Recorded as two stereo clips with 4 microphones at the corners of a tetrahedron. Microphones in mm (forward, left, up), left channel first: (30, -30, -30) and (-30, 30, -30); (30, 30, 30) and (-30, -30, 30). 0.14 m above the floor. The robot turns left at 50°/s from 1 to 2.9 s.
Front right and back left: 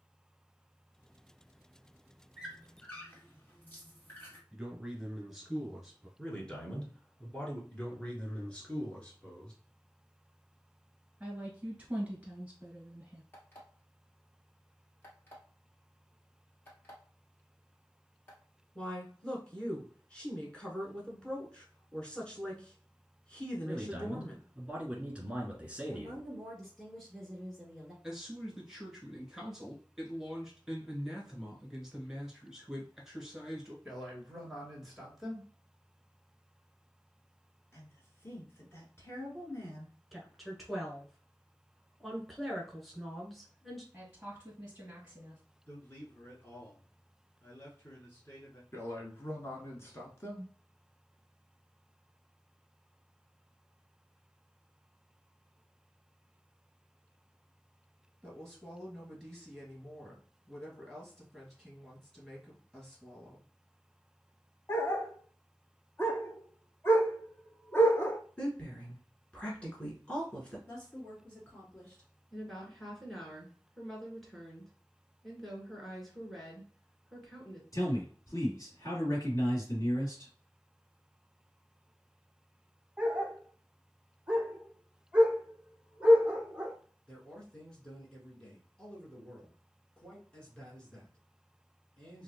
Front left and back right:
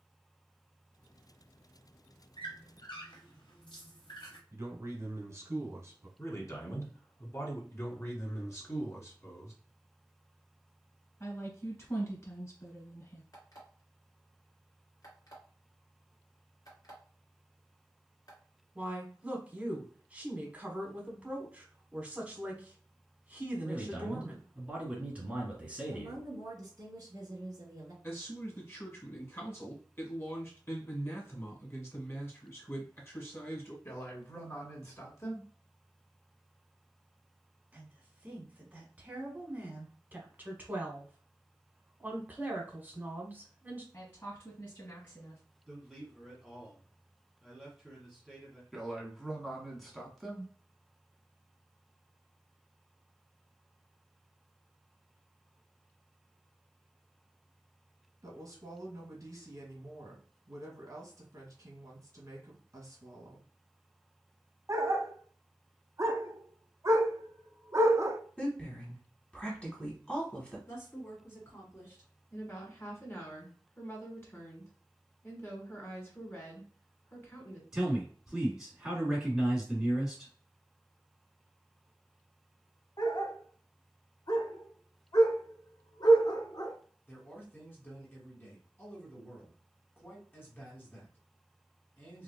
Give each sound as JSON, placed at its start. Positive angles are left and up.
{"t": 2.4, "sound": "a squeak", "azimuth_deg": 50, "distance_m": 1.6}
{"t": 4.5, "sound": "a man speaking", "azimuth_deg": -145, "distance_m": 1.2}
{"t": 6.2, "sound": "a man speaking", "azimuth_deg": 30, "distance_m": 1.2}
{"t": 7.7, "sound": "a man speaking", "azimuth_deg": 25, "distance_m": 1.5}
{"t": 11.2, "sound": "a woman speaking", "azimuth_deg": 70, "distance_m": 1.5}
{"t": 13.3, "sound": "an alarm clock", "azimuth_deg": 15, "distance_m": 1.6}
{"t": 18.8, "sound": "a woman speaking", "azimuth_deg": -95, "distance_m": 1.0}
{"t": 23.6, "sound": "a man speaking", "azimuth_deg": -175, "distance_m": 1.6}
{"t": 25.9, "sound": "a woman speaking", "azimuth_deg": -130, "distance_m": 2.5}
{"t": 28.0, "sound": "a man speaking", "azimuth_deg": 60, "distance_m": 1.4}
{"t": 33.9, "sound": "a man speaking", "azimuth_deg": 50, "distance_m": 1.9}
{"t": 37.7, "sound": "a woman speaking", "azimuth_deg": -75, "distance_m": 1.3}
{"t": 40.1, "sound": "a woman speaking", "azimuth_deg": -135, "distance_m": 1.0}
{"t": 43.9, "sound": "a woman speaking", "azimuth_deg": 70, "distance_m": 1.7}
{"t": 45.7, "sound": "a man speaking", "azimuth_deg": -55, "distance_m": 1.1}
{"t": 48.7, "sound": "a man speaking", "azimuth_deg": -40, "distance_m": 1.3}
{"t": 58.2, "sound": "a woman speaking", "azimuth_deg": -125, "distance_m": 1.7}
{"t": 64.7, "sound": "a dog barking", "azimuth_deg": -95, "distance_m": 0.5}
{"t": 68.4, "sound": "a woman speaking", "azimuth_deg": -5, "distance_m": 1.3}
{"t": 70.7, "sound": "a woman speaking", "azimuth_deg": 15, "distance_m": 1.7}
{"t": 72.3, "sound": "a woman speaking", "azimuth_deg": 40, "distance_m": 1.4}
{"t": 77.7, "sound": "a man speaking", "azimuth_deg": -55, "distance_m": 2.0}
{"t": 83.0, "sound": "a dog barking", "azimuth_deg": 60, "distance_m": 0.7}
{"t": 87.1, "sound": "a man speaking", "azimuth_deg": 15, "distance_m": 1.5}